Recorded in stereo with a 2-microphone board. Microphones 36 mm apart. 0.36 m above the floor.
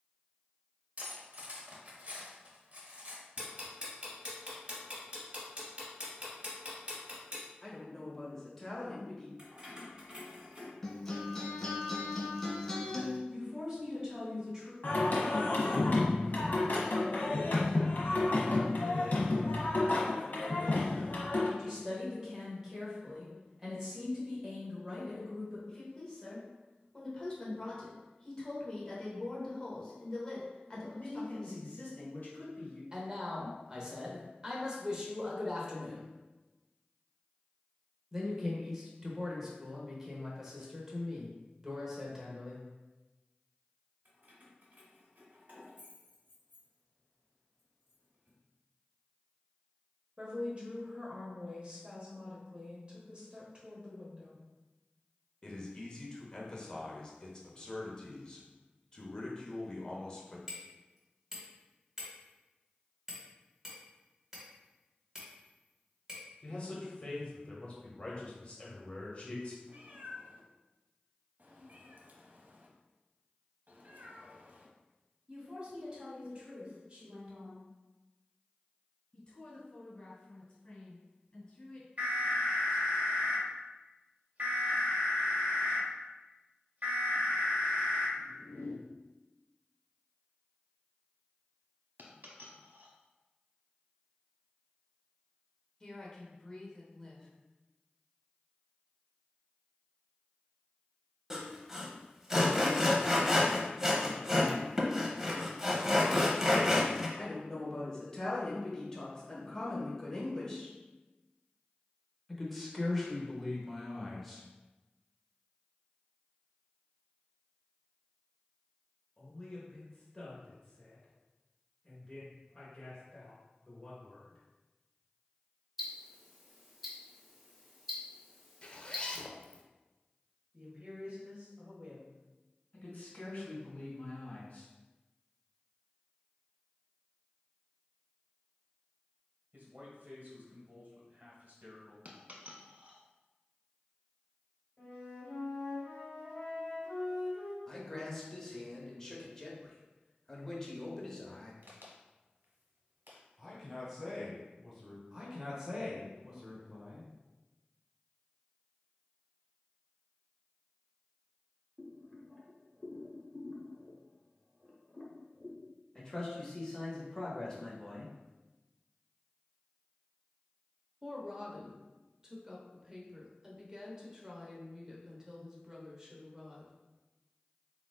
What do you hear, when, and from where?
1.0 s cutlery clinking: 45° right (ahead or behind), 0.9 m
3.4 s ticking: 40° right (ahead or behind), 2 m
7.6 s a woman speaking: 10° left (ahead or behind), 1.2 m
9.4 s keys jangling: 25° right (ahead or behind), 2 m
10.8 s a guitar: 15° left (ahead or behind), 1.2 m
13.3 s a woman speaking: 25° right (ahead or behind), 2.0 m
14.8 s singing: 65° left (ahead or behind), 1.1 m
21.6 s a woman speaking: 20° right (ahead or behind), 1.2 m
25.7 s a woman speaking: 20° left (ahead or behind), 1.1 m
30.8 s a man speaking: 60° left (ahead or behind), 1.8 m
32.9 s a man speaking: 25° right (ahead or behind), 0.8 m
38.1 s a man speaking: 10° right (ahead or behind), 0.9 m
44.0 s keys jangling: 55° right (ahead or behind), 1.8 m
50.2 s a woman speaking: 35° right (ahead or behind), 1.1 m
55.4 s a man speaking: 25° left (ahead or behind), 0.9 m
60.5 s hammering: 15° right (ahead or behind), 1.7 m
66.4 s a man speaking: 35° left (ahead or behind), 1.3 m
69.7 s a cat meowing: 55° right (ahead or behind), 0.8 m
75.3 s a woman speaking: 30° right (ahead or behind), 1.9 m
79.1 s a woman speaking: 30° left (ahead or behind), 2 m
82.0 s an alarm: 50° right (ahead or behind), 1.5 m
88.2 s a whoosh: 80° left, 0.8 m
92.0 s a dropped coin: 80° right, 0.8 m
95.8 s a woman speaking: 20° left (ahead or behind), 0.8 m
101.3 s sawing: 15° right (ahead or behind), 0.7 m
107.2 s a woman speaking: 20° left (ahead or behind), 1.4 m
112.3 s a man speaking: 5° left (ahead or behind), 0.9 m
119.2 s a man speaking: 15° left (ahead or behind), 1.1 m
125.8 s ticking: 10° right (ahead or behind), 1.3 m
128.6 s a zipper: 30° left (ahead or behind), 0.5 m
130.5 s a woman speaking: 30° right (ahead or behind), 1.5 m
132.7 s a man speaking: 45° left (ahead or behind), 1.9 m
139.5 s a man speaking: 55° right (ahead or behind), 1.4 m
142.1 s a dropped coin: 50° right (ahead or behind), 0.7 m
144.8 s a flute: 55° left (ahead or behind), 2.0 m
147.7 s a man speaking: 15° left (ahead or behind), 0.9 m
151.6 s a crack: 75° right (ahead or behind), 1.2 m
153.4 s a man speaking: 5° right (ahead or behind), 1.2 m
155.1 s a man speaking: 10° right (ahead or behind), 0.9 m
161.8 s boiling: centre (ahead or behind), 1.0 m
165.9 s a man speaking: 20° left (ahead or behind), 1.1 m
171.0 s a woman speaking: 20° right (ahead or behind), 0.8 m